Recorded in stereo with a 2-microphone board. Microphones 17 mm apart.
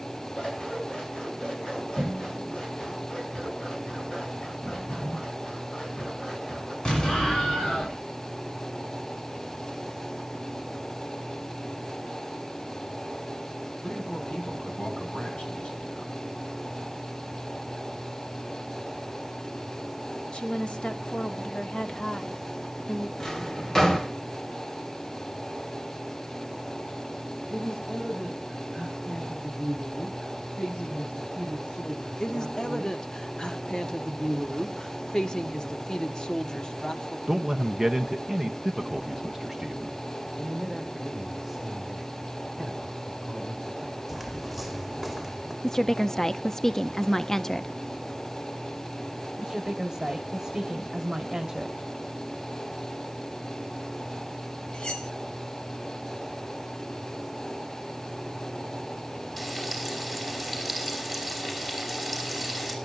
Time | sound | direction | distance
0.3 | scissors | 60° left (ahead or behind) | 9.5 m
6.8 | an explosion | 60° left (ahead or behind) | 6.5 m
13.8 | a man speaking | 90° left | 6 m
20.3 | a woman speaking | 65° left (ahead or behind) | 2.0 m
23.2 | a drawer | 30° left (ahead or behind) | 2.5 m
27.5 | a woman speaking | 60° left (ahead or behind) | 5 m
32.2 | a woman speaking | 45° left (ahead or behind) | 1.8 m
37.3 | a man speaking | 10° right (ahead or behind) | 0.7 m
40.4 | a man speaking | 10° right (ahead or behind) | 1.9 m
44.1 | footsteps | centre (ahead or behind) | 3 m
45.6 | a woman speaking | 30° left (ahead or behind) | 0.6 m
49.4 | a woman speaking | 35° right (ahead or behind) | 1.5 m
54.7 | cutlery clinking | 55° left (ahead or behind) | 1.8 m
59.4 | frying | 10° left (ahead or behind) | 5 m